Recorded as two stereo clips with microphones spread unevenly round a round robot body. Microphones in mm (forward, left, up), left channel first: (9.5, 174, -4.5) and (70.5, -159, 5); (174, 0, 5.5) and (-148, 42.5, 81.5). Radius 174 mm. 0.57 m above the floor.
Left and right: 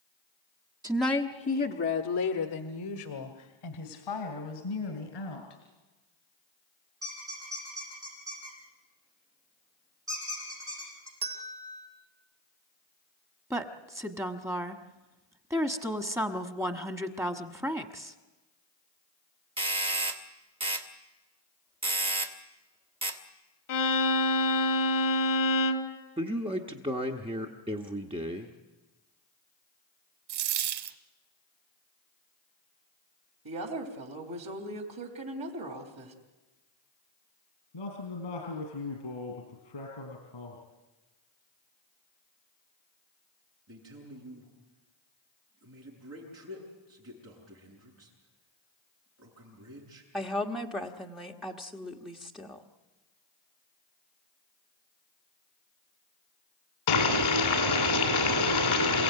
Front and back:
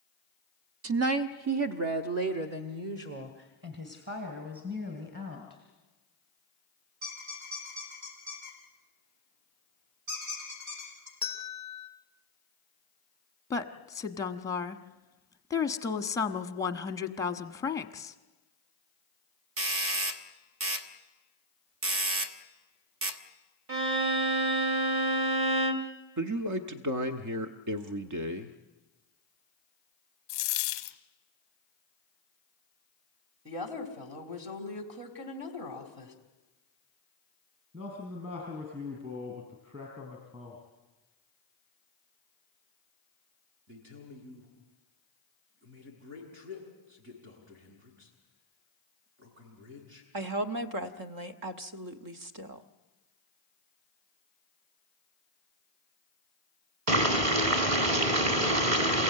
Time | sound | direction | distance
0.8 | a woman speaking | 150° right | 0.8 m
7.0 | a squeak | 160° right | 5 m
11.2 | a bell | 100° right | 2.5 m
13.5 | a woman speaking | 10° right | 1.2 m
19.6 | a doorbell | 145° right | 1.4 m
23.7 | a violin | 140° left | 1.5 m
26.2 | a man speaking | 155° right | 1.0 m
30.3 | a dropped coin | 60° right | 1.4 m
33.5 | a woman speaking | 115° right | 3.5 m
37.7 | a man speaking | 105° left | 4 m
43.7 | a man speaking | 130° right | 7.5 m
50.1 | a woman speaking | 170° right | 1.3 m
56.9 | boiling | 130° left | 2 m